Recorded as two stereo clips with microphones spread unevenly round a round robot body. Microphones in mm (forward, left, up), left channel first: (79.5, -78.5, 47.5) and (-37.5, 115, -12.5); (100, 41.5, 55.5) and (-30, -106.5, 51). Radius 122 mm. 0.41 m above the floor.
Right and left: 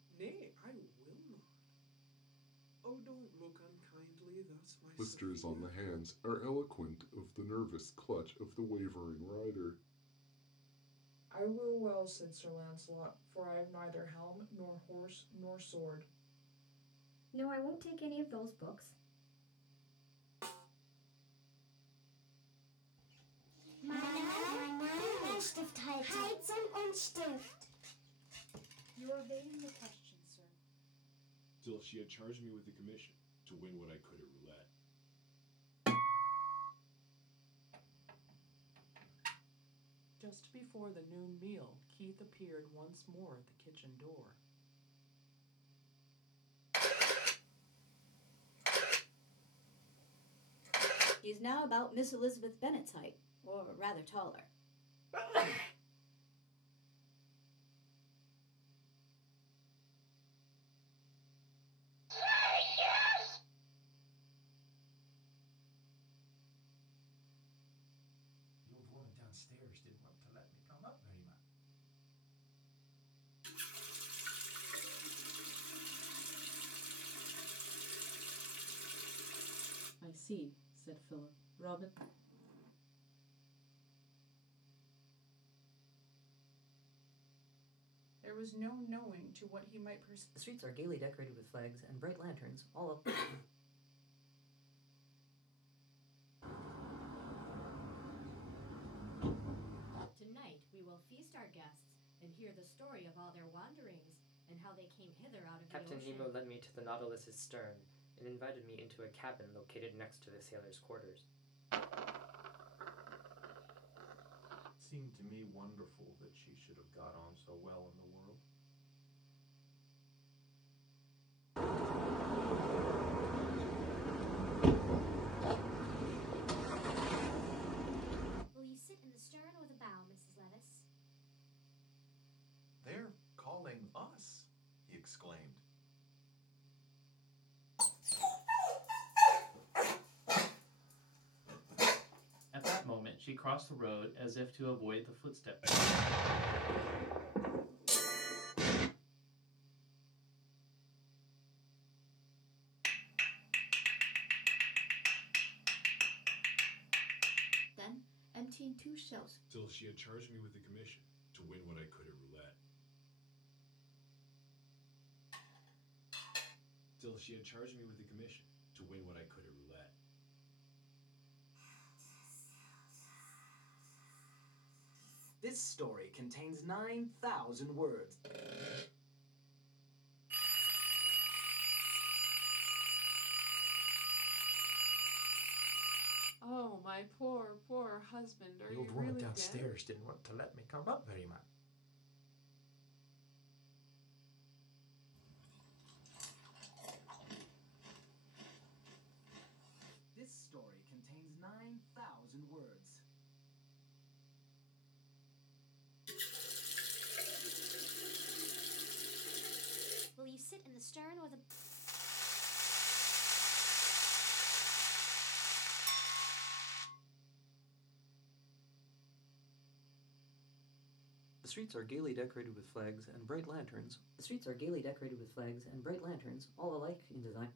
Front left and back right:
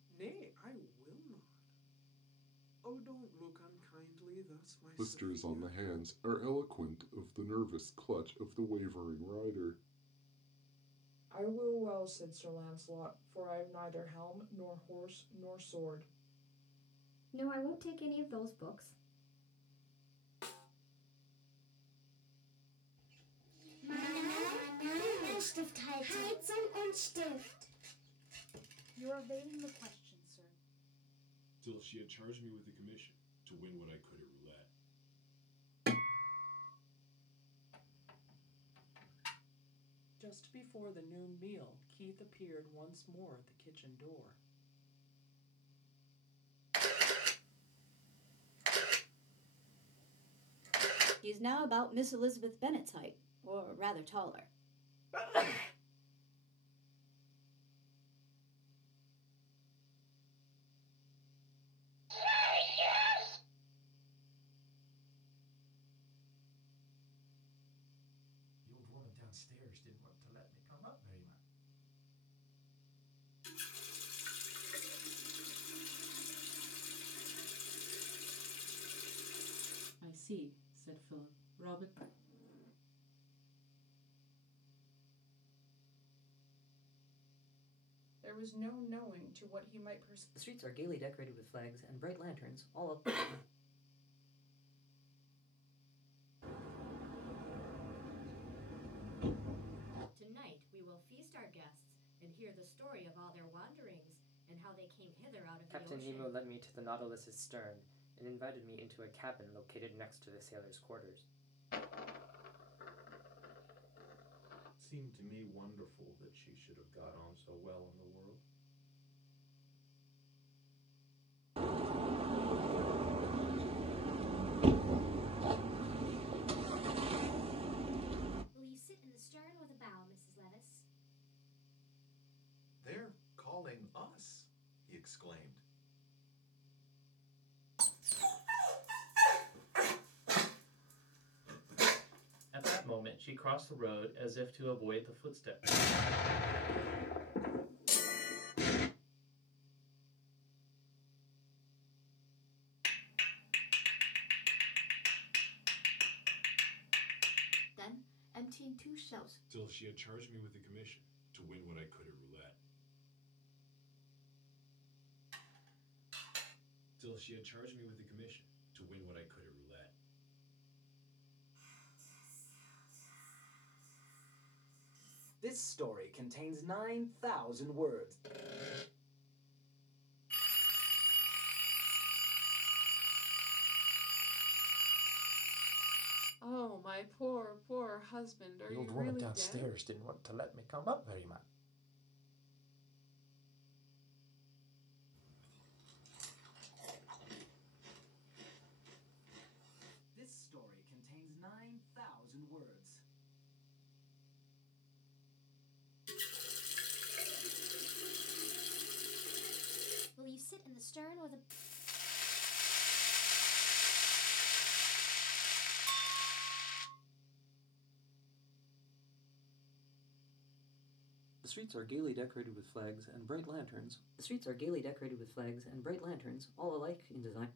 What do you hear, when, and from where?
0.1 s a woman speaking: 140° left, 1.3 m
5.0 s a man speaking: 130° right, 0.8 m
11.3 s a woman speaking: 175° right, 2 m
17.3 s a woman speaking: 5° right, 1.3 m
20.4 s a snare drum: 55° left, 1.3 m
23.0 s a cupboard door: 170° right, 1.4 m
29.0 s a woman speaking: 145° left, 1.3 m
31.6 s a man speaking: 135° right, 3 m
35.9 s a guitar: 160° right, 1.0 m
37.7 s a squeak: 70° left, 1.1 m
40.2 s a woman speaking: 60° left, 1.6 m
46.7 s a camera shutter: 140° right, 2 m
51.2 s a woman speaking: 125° right, 0.9 m
55.1 s a sneeze: 125° left, 0.8 m
62.1 s a scream: 175° left, 1.6 m
68.7 s a man speaking: 165° right, 4 m
73.4 s a running tap: 40° left, 1.9 m
80.0 s a woman speaking: 135° right, 3.5 m
82.0 s a sliding door: 110° left, 0.9 m
88.2 s a woman speaking: 165° left, 1.7 m
90.3 s a man speaking: 60° left, 1.5 m
93.0 s a cough: 55° right, 0.8 m
96.4 s a door slam: 175° right, 2.0 m
100.2 s a woman speaking: 135° right, 2 m
105.7 s a man speaking: straight behind, 0.9 m
111.7 s a dropped coin: 100° left, 0.6 m
114.8 s a man speaking: 165° right, 3.5 m
121.6 s a door slam: 170° right, 0.5 m
128.5 s a woman speaking: 55° left, 2 m
132.8 s a man speaking: 45° left, 1.8 m
137.8 s a dog barking: 135° right, 1.2 m
142.5 s a man speaking: 155° right, 2.5 m
145.6 s an explosion: 45° left, 1.1 m
147.9 s a chime: 45° left, 0.5 m
152.8 s a clap: 35° left, 2 m
157.8 s a woman speaking: 70° left, 2.5 m
159.5 s a man speaking: 130° right, 1.9 m
165.3 s dishes clattering: 135° right, 1.6 m
167.0 s a man speaking: 140° right, 3.5 m
171.6 s whispering: 165° right, 3.5 m
175.4 s a man speaking: 170° left, 1.7 m
178.2 s sawing: 65° left, 2 m
180.3 s a phone ringing: 125° left, 0.7 m
186.4 s a woman speaking: 10° right, 0.9 m
188.7 s a man speaking: 90° right, 0.9 m
195.1 s chewing: 155° right, 1.8 m
200.2 s a man speaking: 150° right, 3 m
206.1 s a running tap: 10° left, 1.5 m
210.2 s a woman speaking: 85° left, 0.9 m
211.5 s keys jangling: 30° left, 0.7 m
215.9 s a clink: 155° left, 1.4 m
221.4 s a man speaking: 170° right, 0.9 m
224.2 s a man speaking: 30° left, 1.1 m